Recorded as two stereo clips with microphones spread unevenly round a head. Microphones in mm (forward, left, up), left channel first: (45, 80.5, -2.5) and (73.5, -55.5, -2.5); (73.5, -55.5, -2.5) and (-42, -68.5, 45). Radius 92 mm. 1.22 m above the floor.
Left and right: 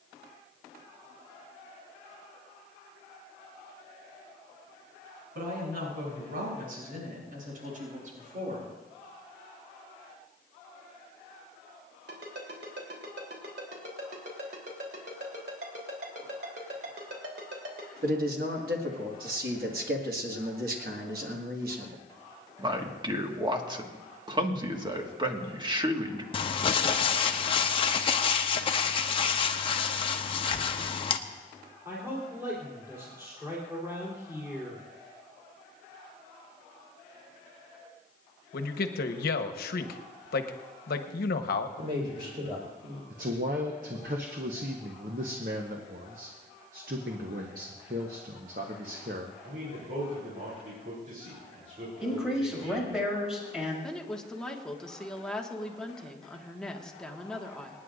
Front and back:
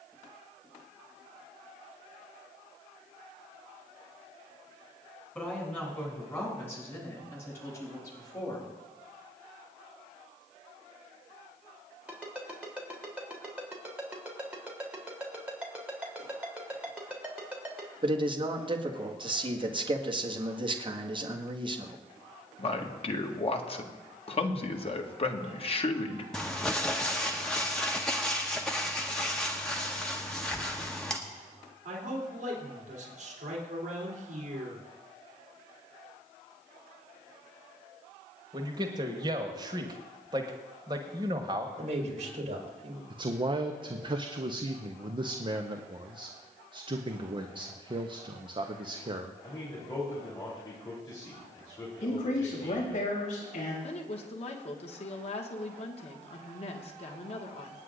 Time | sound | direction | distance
5.3 | a woman speaking | 75° right | 7 m
12.1 | a ringtone | 95° right | 3.5 m
18.0 | a man speaking | 125° right | 1.7 m
22.6 | a man speaking | 20° right | 1.7 m
26.3 | crumpling | 120° left | 0.7 m
31.9 | a man speaking | 155° right | 3.5 m
38.5 | a man speaking | 115° left | 1.1 m
41.8 | a man speaking | 145° right | 4.5 m
43.1 | a man speaking | 115° right | 1.0 m
49.4 | a man speaking | 55° right | 3.5 m
52.0 | a man speaking | 5° left | 6 m
53.8 | a woman speaking | 15° left | 1.6 m